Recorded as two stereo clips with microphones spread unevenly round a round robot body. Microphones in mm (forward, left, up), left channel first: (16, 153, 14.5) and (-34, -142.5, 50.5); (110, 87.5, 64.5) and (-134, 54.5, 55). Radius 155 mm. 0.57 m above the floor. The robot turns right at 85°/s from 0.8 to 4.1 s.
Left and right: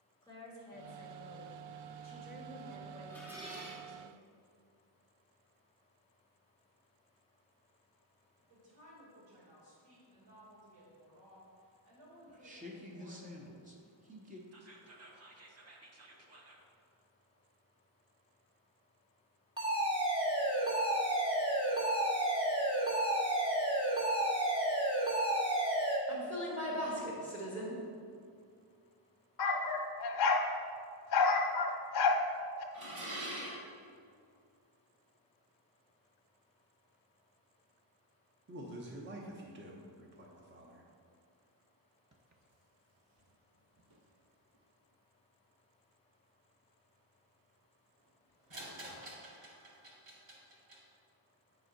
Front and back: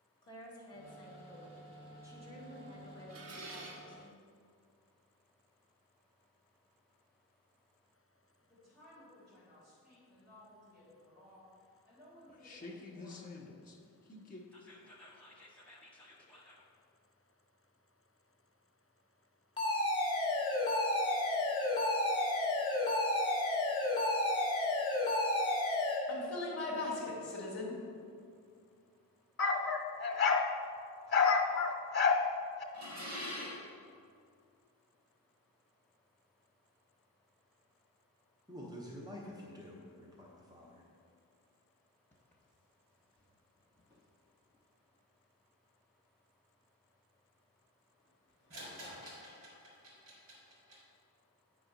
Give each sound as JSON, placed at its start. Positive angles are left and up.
{"t": 0.2, "sound": "a woman speaking", "azimuth_deg": 5, "distance_m": 2.0}
{"t": 3.1, "sound": "dishes clattering", "azimuth_deg": 155, "distance_m": 0.8}
{"t": 8.4, "sound": "a woman speaking", "azimuth_deg": -85, "distance_m": 2.5}
{"t": 12.3, "sound": "a man speaking", "azimuth_deg": -40, "distance_m": 1.1}
{"t": 14.5, "sound": "whispering", "azimuth_deg": -80, "distance_m": 1.3}
{"t": 19.6, "sound": "a fire alarm", "azimuth_deg": -30, "distance_m": 1.7}
{"t": 26.1, "sound": "a woman speaking", "azimuth_deg": -30, "distance_m": 1.7}
{"t": 29.4, "sound": "a dog barking", "azimuth_deg": 55, "distance_m": 0.8}
{"t": 32.7, "sound": "dishes clattering", "azimuth_deg": -135, "distance_m": 2.0}
{"t": 38.5, "sound": "a man speaking", "azimuth_deg": -120, "distance_m": 0.9}
{"t": 42.1, "sound": "footsteps", "azimuth_deg": -65, "distance_m": 0.6}
{"t": 48.5, "sound": "a rattle", "azimuth_deg": -130, "distance_m": 2.5}